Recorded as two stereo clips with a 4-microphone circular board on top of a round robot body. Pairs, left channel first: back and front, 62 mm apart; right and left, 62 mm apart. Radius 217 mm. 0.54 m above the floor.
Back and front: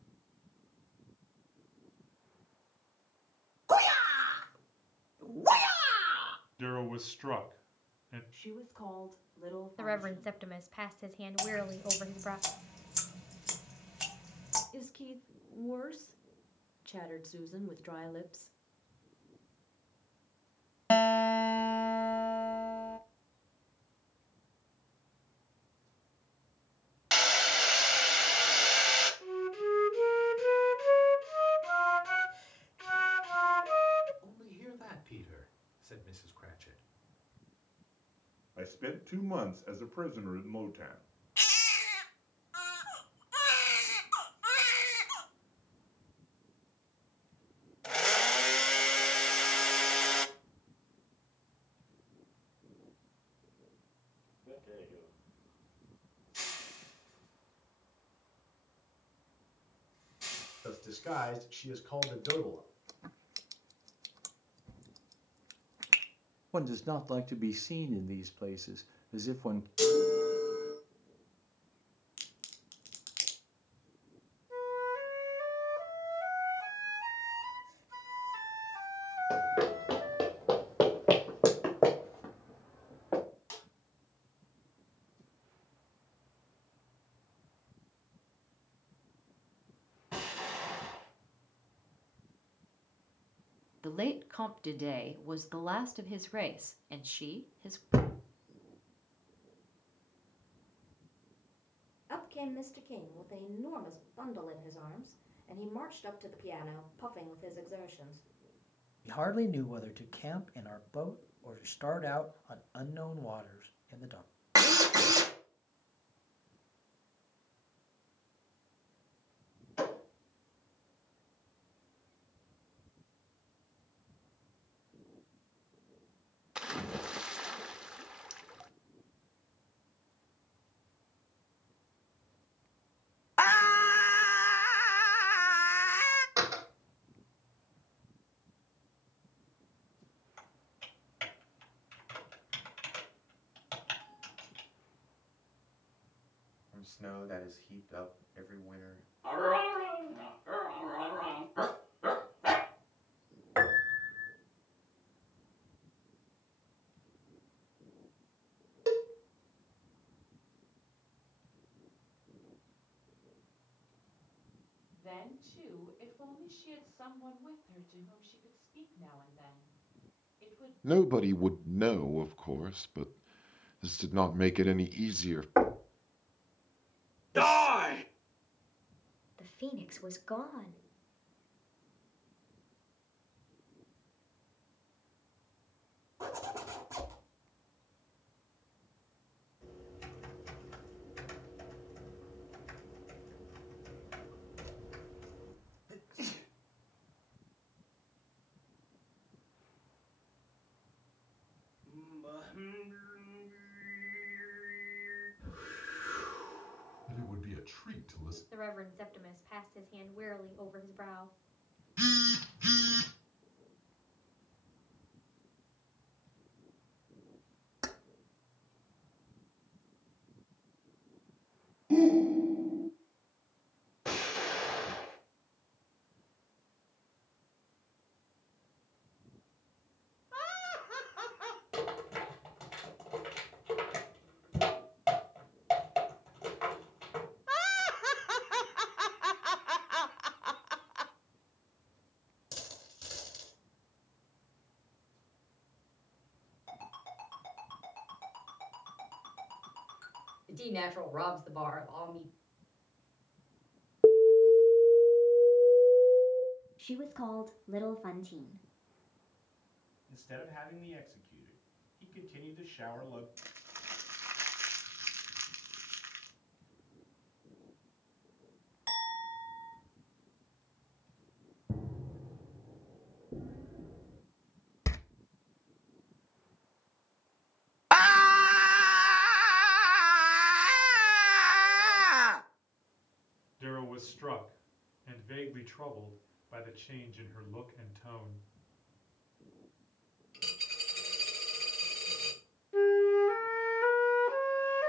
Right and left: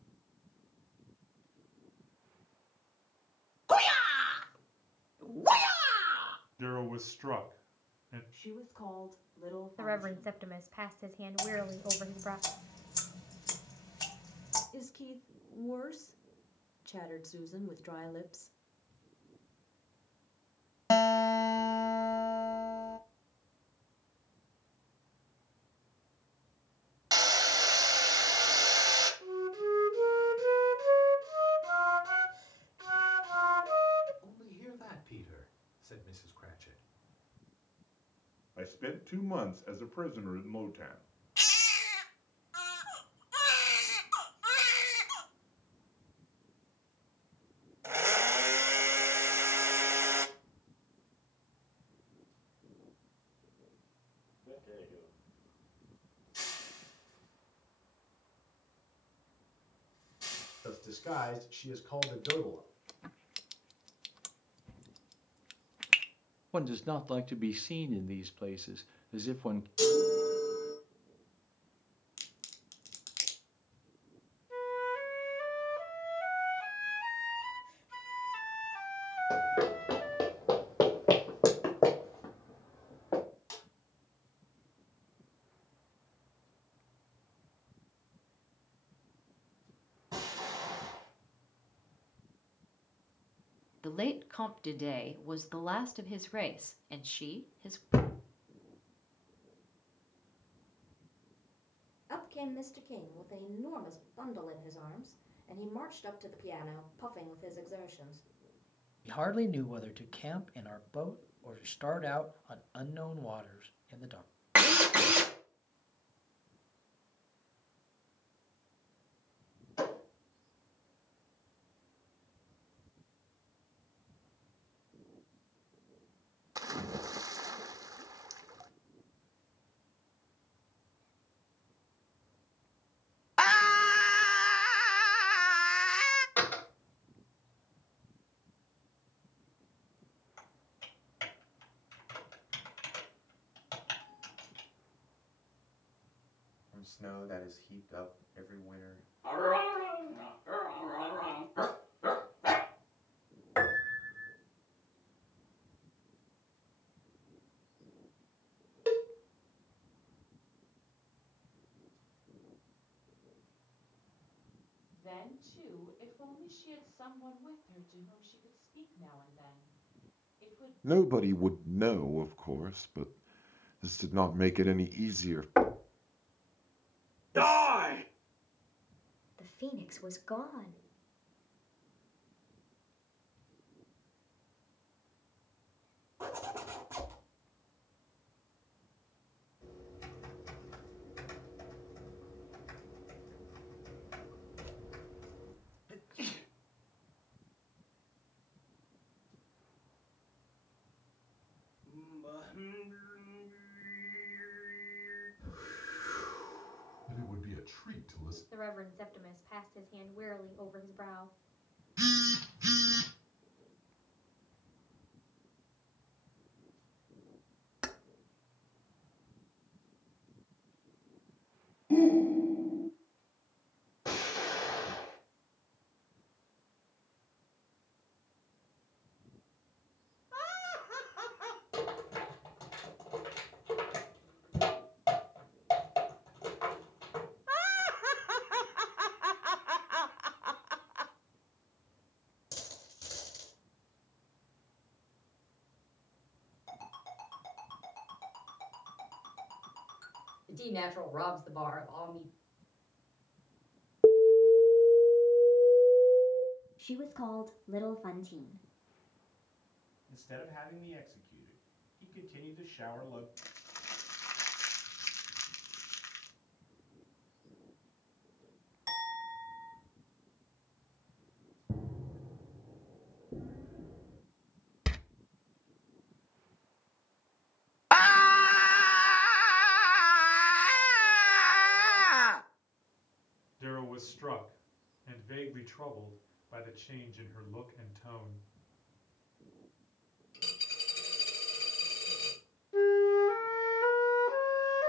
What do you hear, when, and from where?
3.7 s a shout: 15° right, 1.8 m; by 6.4 s 65° left, 1.6 m
6.6 s a man speaking: 75° left, 1.8 m
8.3 s a woman speaking: 100° right, 3.5 m
9.8 s a woman speaking: 85° left, 1.2 m
11.4 s dripping: 80° right, 1.6 m
14.7 s a woman speaking: 115° right, 1.4 m
20.9 s a guitar: 115° right, 0.6 m
27.1 s hammering: 85° left, 1.0 m
29.2 s a flute: 95° left, 0.6 m
34.2 s a man speaking: 80° right, 2.5 m
38.6 s a man speaking: 45° right, 1.6 m
41.4 s a baby crying: 130° right, 0.6 m
47.8 s a blender: 105° left, 1.0 m
54.5 s a rattle: 90° right, 2 m
60.6 s a man speaking: 95° right, 4 m
62.0 s crushing: 10° left, 0.6 m
66.5 s a man speaking: 20° left, 0.9 m
69.8 s a chime: 95° right, 4 m
72.2 s a crack: 120° right, 1.7 m
74.5 s a flute: 15° right, 1.3 m
79.3 s running footsteps: 75° right, 0.9 m; by 83.2 s 110° right, 4.5 m
83.5 s a snare drum: 120° right, 2 m
90.1 s an explosion: 70° left, 1.8 m
93.8 s a woman speaking: 35° right, 1.4 m
97.9 s a thud: 45° right, 0.7 m
102.1 s a woman speaking: 125° right, 3 m
109.0 s a man speaking: 155° right, 1.0 m
114.5 s a drill: 20° left, 1.4 m
119.8 s a thud: 110° right, 3.5 m
126.5 s a splash: 75° left, 0.7 m
133.4 s a scream: 160° right, 0.7 m
136.4 s a door slam: 30° right, 1.4 m
140.4 s typing on a keyboard: 105° right, 4 m
146.7 s a man speaking: 105° right, 4 m
149.2 s a dog barking: 95° right, 3.5 m
153.6 s a piano: 50° right, 2.5 m
158.9 s a cowbell: 30° left, 0.8 m
164.9 s a woman speaking: 105° right, 3.5 m
170.8 s a man speaking: 65° left, 0.7 m
175.6 s knocking: 10° right, 1.6 m
177.3 s a shout: 85° left, 1.0 m
179.4 s a woman speaking: 110° right, 1.7 m
186.2 s a zipper: 40° left, 1.3 m
189.6 s typing on a keyboard: 105° right, 5 m
194.5 s keys jangling: 40° left, 1.2 m
195.9 s a sneeze: 25° right, 2 m
201.8 s singing: 80° right, 2.5 m
205.4 s a whoosh: 115° right, 4.5 m
207.1 s a man speaking: 100° right, 5.5 m
208.5 s a woman speaking: 85° right, 3 m
212.0 s a phone buzzing: 50° left, 1.8 m
217.8 s keys jangling: 15° left, 1.0 m
221.9 s a shout: 50° right, 0.6 m
224.1 s an explosion: 100° right, 1.6 m
230.3 s laughter: 120° right, 1.6 m
231.7 s a rattle: 85° right, 3 m
237.5 s laughter: 100° left, 1.0 m
242.5 s a dropped coin: 100° right, 5 m
246.7 s a ringtone: 125° right, 4 m
250.5 s a woman speaking: 85° right, 3 m
254.0 s an alarm: 100° right, 1.2 m
256.8 s a woman speaking: 95° right, 1.2 m
260.1 s a man speaking: 105° right, 5.5 m
263.4 s crumpling: 50° right, 0.8 m
268.9 s a clink: 50° left, 2.5 m
271.7 s footsteps: 65° left, 1.0 m; by 274.2 s 30° left, 3 m
274.9 s a door slam: 170° left, 0.7 m
277.9 s a scream: 50° right, 0.8 m
283.6 s a man speaking: 115° right, 3.5 m
290.3 s a dropped coin: 95° right, 4.5 m
292.7 s a flute: 115° right, 0.5 m